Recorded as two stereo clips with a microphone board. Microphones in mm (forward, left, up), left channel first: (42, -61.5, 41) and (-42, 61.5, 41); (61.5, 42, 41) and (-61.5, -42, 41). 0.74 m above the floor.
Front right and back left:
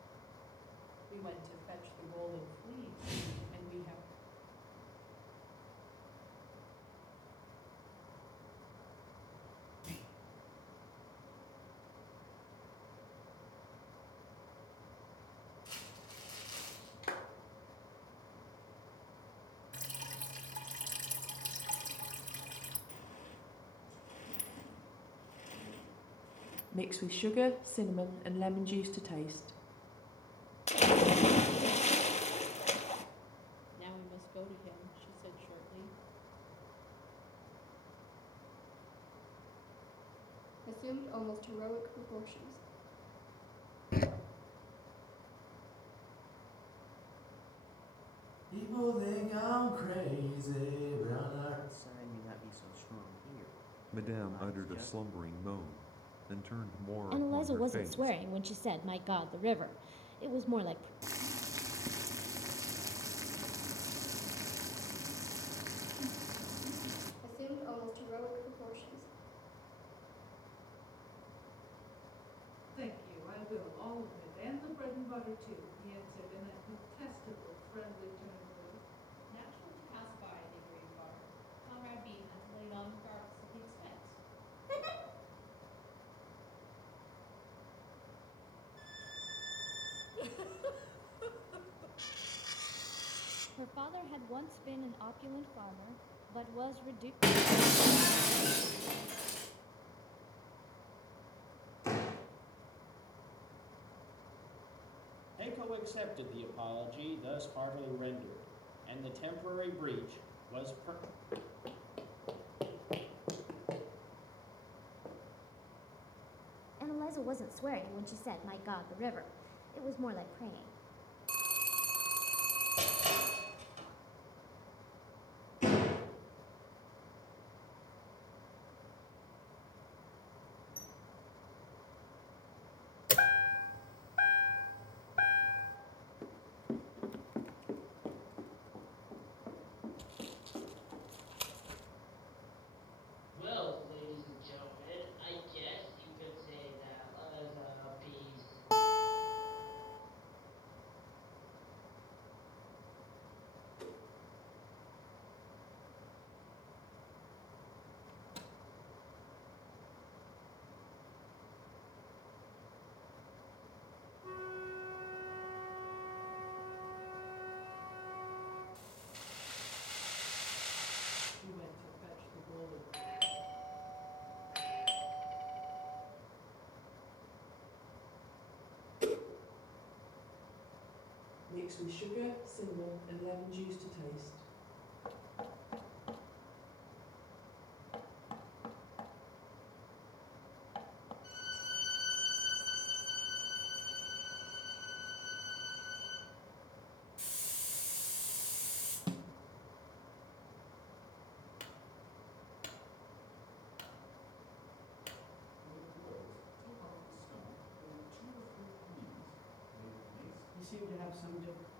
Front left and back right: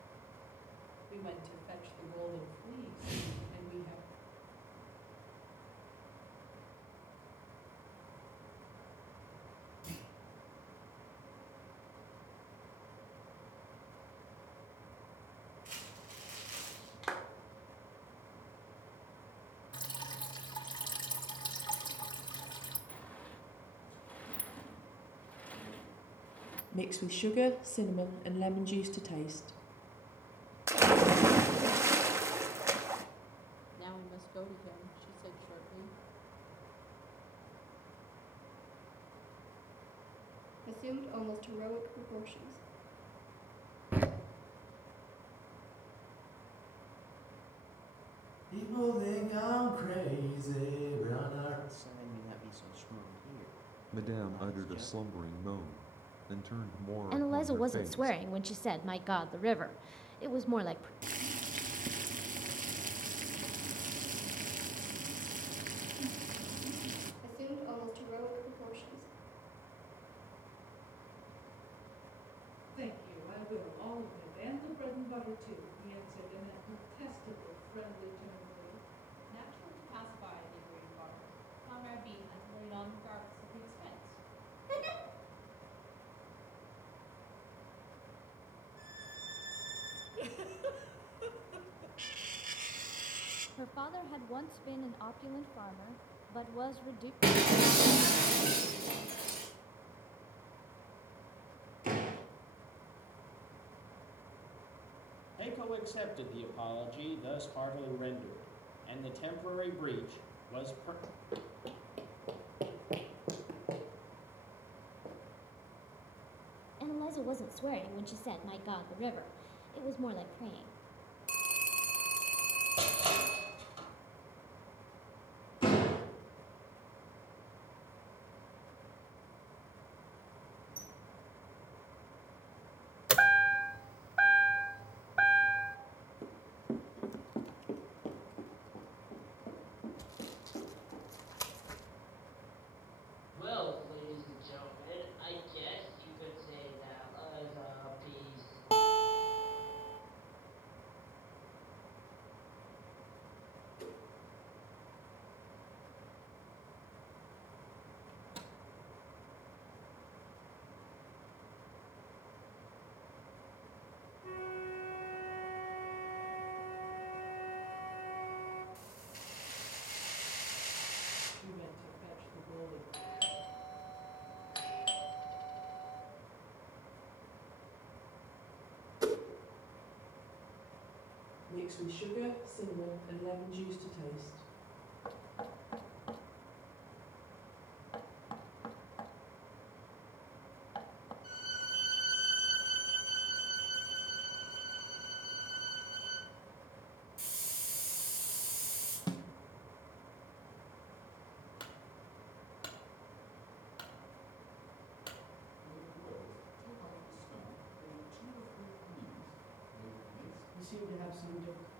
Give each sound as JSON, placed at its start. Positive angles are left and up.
{"t": 1.1, "sound": "a woman speaking", "azimuth_deg": -175, "distance_m": 2.5}
{"t": 3.0, "sound": "a whoosh", "azimuth_deg": -150, "distance_m": 6.5}
{"t": 9.8, "sound": "a clunk", "azimuth_deg": -150, "distance_m": 4.0}
{"t": 15.7, "sound": "crumpling", "azimuth_deg": -120, "distance_m": 4.5}
{"t": 17.0, "sound": "a clap", "azimuth_deg": -60, "distance_m": 1.9}
{"t": 19.7, "sound": "dripping", "azimuth_deg": 90, "distance_m": 1.3}
{"t": 22.9, "sound": "a sliding door", "azimuth_deg": -45, "distance_m": 0.8}
{"t": 26.7, "sound": "a woman speaking", "azimuth_deg": 20, "distance_m": 0.8}
{"t": 30.7, "sound": "a splash", "azimuth_deg": -80, "distance_m": 1.0}
{"t": 33.8, "sound": "a woman speaking", "azimuth_deg": -25, "distance_m": 1.4}
{"t": 40.7, "sound": "a woman speaking", "azimuth_deg": -120, "distance_m": 2.0}
{"t": 43.9, "sound": "a door slam", "azimuth_deg": -65, "distance_m": 0.7}
{"t": 48.5, "sound": "singing", "azimuth_deg": -5, "distance_m": 5.0}
{"t": 51.7, "sound": "a man speaking", "azimuth_deg": -130, "distance_m": 1.3}
{"t": 53.9, "sound": "a man speaking", "azimuth_deg": -175, "distance_m": 0.7}
{"t": 57.1, "sound": "a woman speaking", "azimuth_deg": 120, "distance_m": 0.6}
{"t": 61.0, "sound": "boiling", "azimuth_deg": -170, "distance_m": 0.9}
{"t": 67.2, "sound": "a woman speaking", "azimuth_deg": -125, "distance_m": 4.0}
{"t": 72.8, "sound": "a woman speaking", "azimuth_deg": -155, "distance_m": 8.5}
{"t": 79.3, "sound": "a woman speaking", "azimuth_deg": -100, "distance_m": 4.0}
{"t": 84.7, "sound": "a giggle", "azimuth_deg": -165, "distance_m": 3.0}
{"t": 88.8, "sound": "a violin", "azimuth_deg": 30, "distance_m": 3.0}
{"t": 90.2, "sound": "a giggle", "azimuth_deg": -110, "distance_m": 1.0}
{"t": 92.0, "sound": "cutlery clinking", "azimuth_deg": -120, "distance_m": 0.8}
{"t": 93.6, "sound": "a woman speaking", "azimuth_deg": 85, "distance_m": 0.7}
{"t": 97.2, "sound": "breaking glass", "azimuth_deg": -150, "distance_m": 4.0}
{"t": 101.8, "sound": "a door slam", "azimuth_deg": -125, "distance_m": 1.7}
{"t": 105.4, "sound": "a man speaking", "azimuth_deg": 80, "distance_m": 1.8}
{"t": 111.0, "sound": "running footsteps", "azimuth_deg": -105, "distance_m": 0.8}
{"t": 116.8, "sound": "a woman speaking", "azimuth_deg": 10, "distance_m": 1.0}
{"t": 121.3, "sound": "a phone ringing", "azimuth_deg": 65, "distance_m": 0.9}
{"t": 122.8, "sound": "crushing", "azimuth_deg": 165, "distance_m": 2.0}
{"t": 125.6, "sound": "a door slam", "azimuth_deg": -20, "distance_m": 5.5}
{"t": 130.8, "sound": "a squeak", "azimuth_deg": -130, "distance_m": 2.5}
{"t": 133.1, "sound": "a chime", "azimuth_deg": -60, "distance_m": 0.8}
{"t": 136.2, "sound": "running footsteps", "azimuth_deg": -150, "distance_m": 1.0}
{"t": 140.0, "sound": "sawing", "azimuth_deg": 95, "distance_m": 1.0}
{"t": 143.4, "sound": "laughter", "azimuth_deg": -30, "distance_m": 5.0}
{"t": 148.7, "sound": "a guitar", "azimuth_deg": 5, "distance_m": 0.7}
{"t": 153.8, "sound": "a whoosh", "azimuth_deg": 30, "distance_m": 1.9}
{"t": 158.1, "sound": "a microwave", "azimuth_deg": 170, "distance_m": 1.4}
{"t": 164.2, "sound": "a flute", "azimuth_deg": 65, "distance_m": 1.4}
{"t": 168.8, "sound": "keys jangling", "azimuth_deg": 30, "distance_m": 3.0}
{"t": 171.4, "sound": "a woman speaking", "azimuth_deg": -135, "distance_m": 8.0}
{"t": 172.9, "sound": "a doorbell", "azimuth_deg": 45, "distance_m": 1.8}
{"t": 179.0, "sound": "a whoosh", "azimuth_deg": 150, "distance_m": 1.0}
{"t": 181.5, "sound": "a woman speaking", "azimuth_deg": -15, "distance_m": 3.5}
{"t": 185.1, "sound": "knocking", "azimuth_deg": -15, "distance_m": 1.0}
{"t": 191.2, "sound": "a violin", "azimuth_deg": -120, "distance_m": 4.5}
{"t": 197.2, "sound": "a hiss", "azimuth_deg": -140, "distance_m": 7.0}
{"t": 199.1, "sound": "a snare drum", "azimuth_deg": 80, "distance_m": 1.0}
{"t": 201.6, "sound": "a clunk", "azimuth_deg": -20, "distance_m": 2.0}
{"t": 205.6, "sound": "a man speaking", "azimuth_deg": -5, "distance_m": 7.0}
{"t": 210.5, "sound": "a man speaking", "azimuth_deg": -135, "distance_m": 8.0}